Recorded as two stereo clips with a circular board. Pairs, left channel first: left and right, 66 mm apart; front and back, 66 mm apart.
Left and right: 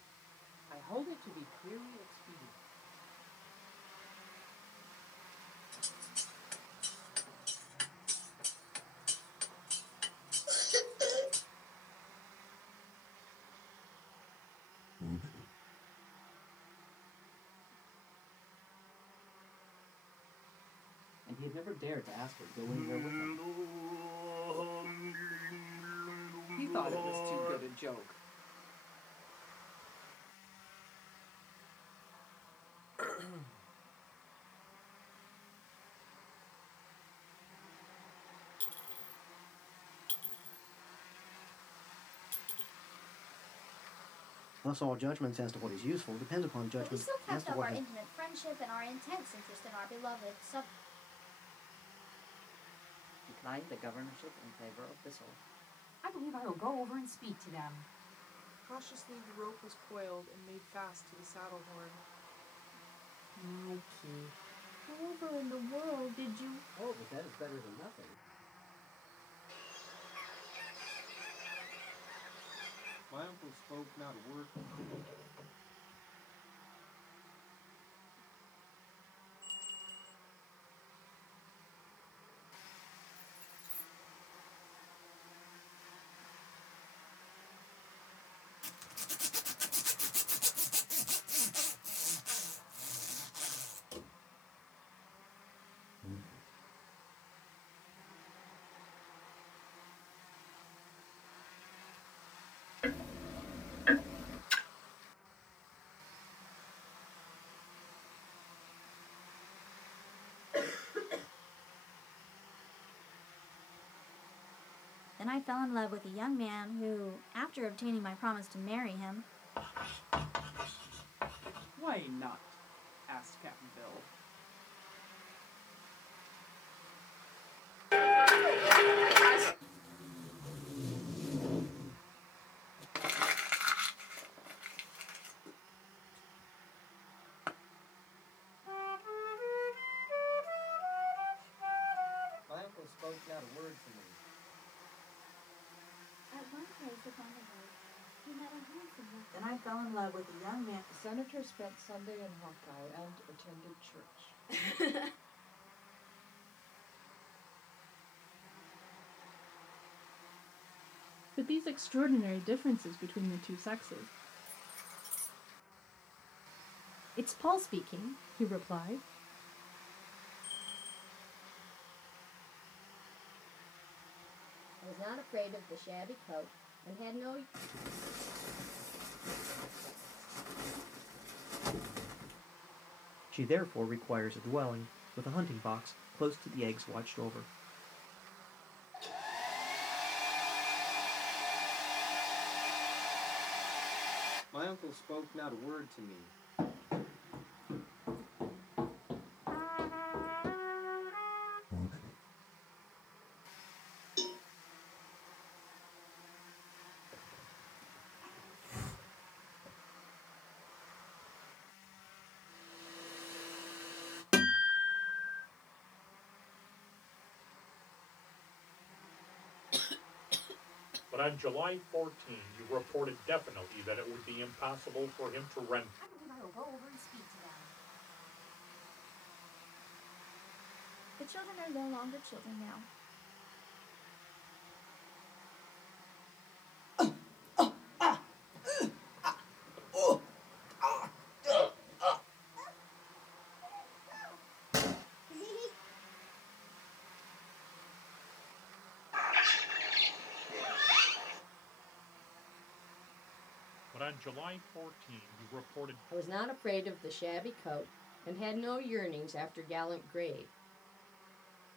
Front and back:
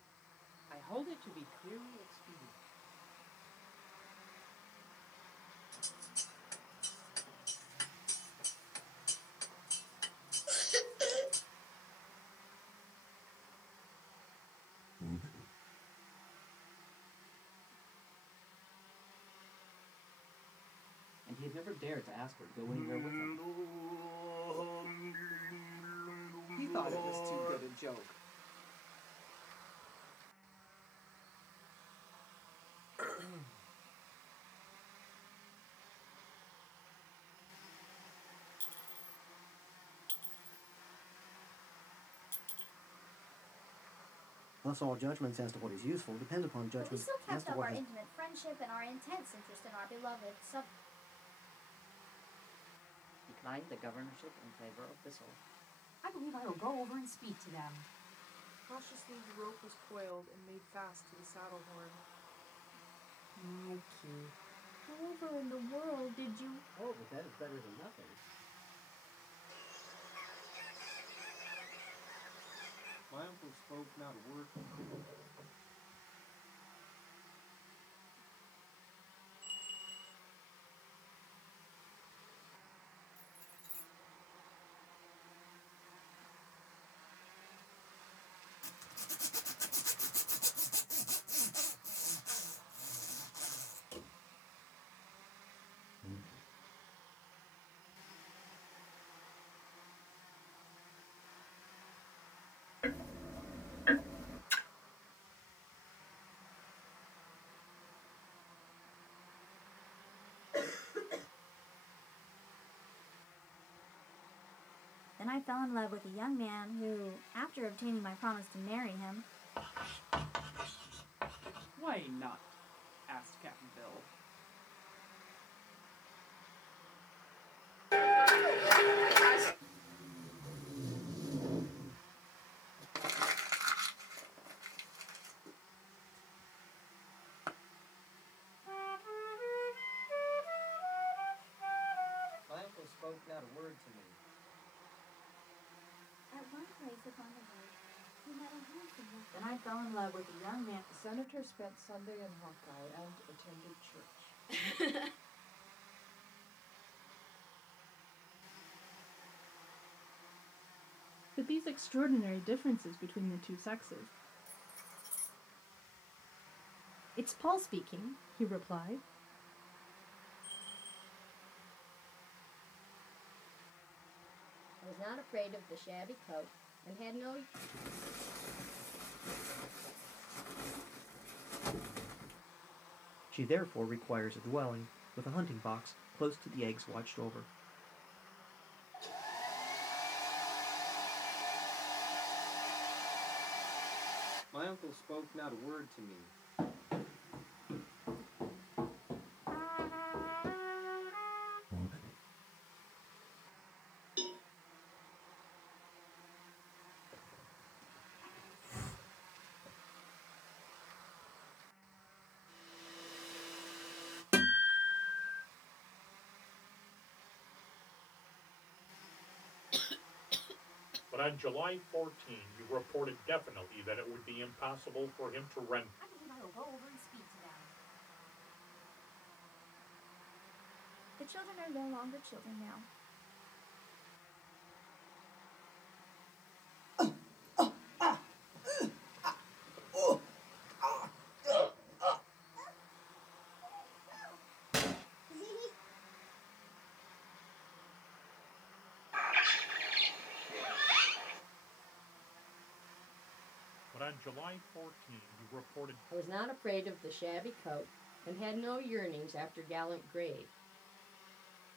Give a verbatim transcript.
I hold it to be clearly expedient. And he had never dared to ask her to go anywhere with him. He thought it was too good a joke. Thus, all judgments as to what is useful depend upon judgment. But we still kept up our intimate friendship and our intense interest in our beloved sub. Decline the governorship in favor of Bissell. I believe I will go over and speak to them. Cautiously, the rope was coiled and made fast to the saddle horn. Mikey, however in the world did you... Oh, but that is better than nothing. My uncle spoke not a word. Then I fell in love with a young man who, after obtaining my promise to marry him... Why not? Asked Captain Bill. My uncle spoke not a word to me. At one place upon the road, he met a handsome man. Then I fell in love with a young man. The senator spent Sunday in Hawkeye and attended church. With these extraordinary differences between the two sexes. It's Paul speaking, he replied. I was not afraid of the shabby coat, and had no... She therefore requires a dwelling, with a hunting box, close to the eggs watched over. My uncle spoke not a word to me. But on July fourteenth, you reported definitely that it would be impossible for him to rent. I believe I will go over and speak to them. The children are no longer children now. But on July fourteenth, you reported... I was not afraid of the shabby coat, and had no yearnings after gallant grave.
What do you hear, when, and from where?
0.7 s a man speaking: 105° right, 1.1 m; by 2.6 s 20° right, 1.6 m
5.7 s scissors: 5° left, 1.9 m
10.5 s a baby crying: 100° right, 0.6 m
15.0 s breathing: 50° right, 0.8 m
21.3 s a man speaking: 105° right, 1.5 m
22.6 s singing: 35° right, 0.8 m
26.6 s a woman speaking: 30° left, 0.9 m
33.0 s throat clearing: 140° left, 0.5 m
38.6 s a clink: 40° left, 0.7 m
44.6 s a man speaking: 160° right, 0.6 m
46.8 s a woman speaking: 155° right, 1.2 m
53.3 s a man speaking: 50° left, 0.8 m
56.0 s a woman speaking: 15° right, 2.0 m
58.6 s a woman speaking: 160° right, 0.9 m
63.4 s a woman speaking: 45° right, 1.1 m
66.8 s a man speaking: 15° right, 0.9 m
69.5 s a bird: 20° left, 1.6 m
73.1 s a man speaking: 5° left, 1.0 m
74.5 s a drawer: 175° left, 0.6 m
79.4 s a bell: 125° right, 0.8 m
83.2 s keys jangling: 15° right, 1.7 m
88.6 s a zipper: 5° right, 1.0 m
93.9 s a drawer: 55° right, 1.5 m
96.0 s breathing: 140° right, 1.6 m
102.8 s ticking: 30° left, 1.5 m
104.5 s a splash: 25° left, 0.6 m
110.5 s a cough: 25° right, 1.9 m
115.2 s a woman speaking: 10° left, 0.6 m
119.6 s writing: 105° left, 1.2 m
121.8 s a woman speaking: 120° right, 0.9 m
127.9 s a clap: 10° right, 1.5 m
129.6 s tape being pulled: 175° left, 0.6 m
132.9 s crumpling: 160° right, 0.8 m
138.7 s a flute: 55° right, 2 m
142.5 s a man speaking: 80° right, 1.5 m
146.3 s a woman speaking: 60° right, 2 m
149.3 s a woman speaking: 50° right, 2 m
150.9 s a woman speaking: 30° left, 1.3 m
154.5 s laughter: 80° left, 1.0 m
161.4 s a woman speaking: 40° right, 0.6 m
164.5 s keys jangling: 5° right, 1.7 m
167.2 s a woman speaking: 45° left, 0.6 m
170.4 s a bell: 55° right, 2.5 m
174.8 s a woman speaking: 85° right, 0.8 m
177.5 s crumpling: 50° right, 2 m
183.3 s a man speaking: 45° right, 0.5 m
188.9 s a hair dryer: 5° right, 0.9 m
194.5 s a man speaking: 35° left, 1.1 m
196.6 s running footsteps: 95° right, 1.4 m; by 200.5 s 10° left, 1.6 m
199.5 s a trumpet: 45° left, 0.6 m
201.7 s breathing: 65° left, 0.9 m
204.2 s a cowbell: 115° right, 0.7 m
207.1 s a hiss: 40° right, 1.1 m
212.5 s a hair dryer: 100° right, 1.1 m
214.3 s a guitar: 155° right, 0.9 m
219.7 s a cough: 60° right, 0.9 m
221.1 s a man speaking: 45° right, 2.0 m
226.0 s a woman speaking: 60° right, 1.8 m
231.2 s a woman speaking: 135° left, 0.8 m
237.0 s a shout: 175° right, 0.9 m
242.6 s a child speaking: 25° left, 1.2 m
244.7 s a gunshot: 95° right, 0.7 m
249.1 s a bird: 120° right, 1.2 m
253.9 s a man speaking: 15° right, 0.5 m
256.1 s a woman speaking: straight behind, 0.8 m